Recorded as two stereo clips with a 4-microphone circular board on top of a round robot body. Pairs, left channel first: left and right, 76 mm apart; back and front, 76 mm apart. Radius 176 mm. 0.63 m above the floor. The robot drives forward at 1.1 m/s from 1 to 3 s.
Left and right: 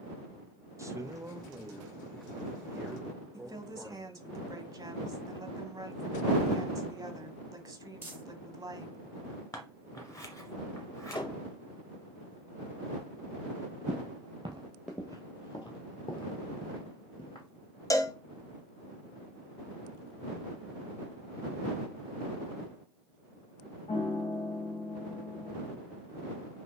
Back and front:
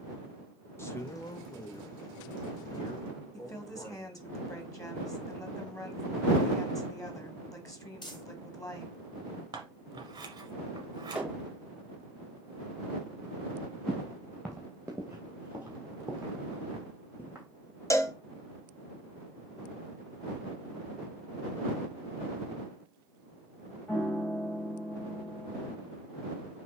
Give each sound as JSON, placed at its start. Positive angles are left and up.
{"t": 0.8, "sound": "a man speaking", "azimuth_deg": -130, "distance_m": 0.7}
{"t": 3.3, "sound": "a woman speaking", "azimuth_deg": -135, "distance_m": 1.7}
{"t": 8.0, "sound": "crumpling", "azimuth_deg": -155, "distance_m": 2.0}
{"t": 9.5, "sound": "scissors", "azimuth_deg": 40, "distance_m": 1.0}
{"t": 11.1, "sound": "a door slam", "azimuth_deg": 75, "distance_m": 2.0}
{"t": 13.9, "sound": "footsteps", "azimuth_deg": -105, "distance_m": 0.9}
{"t": 17.9, "sound": "a cowbell", "azimuth_deg": 130, "distance_m": 1.1}
{"t": 23.9, "sound": "a piano", "azimuth_deg": 100, "distance_m": 1.8}